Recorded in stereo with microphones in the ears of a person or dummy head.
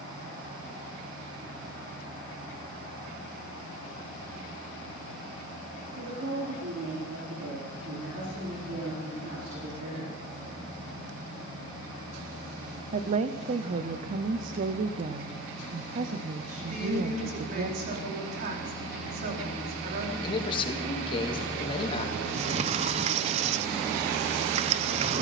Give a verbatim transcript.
At length they heard her coming slowly down, and presently she re-entered the dwelling. The neighbors secretly gazed many backwards.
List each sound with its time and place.
6.0 s a woman speaking: 65° right (ahead or behind), 4.5 m
12.9 s a woman speaking: 45° right (ahead or behind), 0.7 m
16.7 s a woman speaking: 50° right (ahead or behind), 4 m
20.2 s a man speaking: 30° left (ahead or behind), 3 m
22.1 s a sliding door: 40° right (ahead or behind), 0.9 m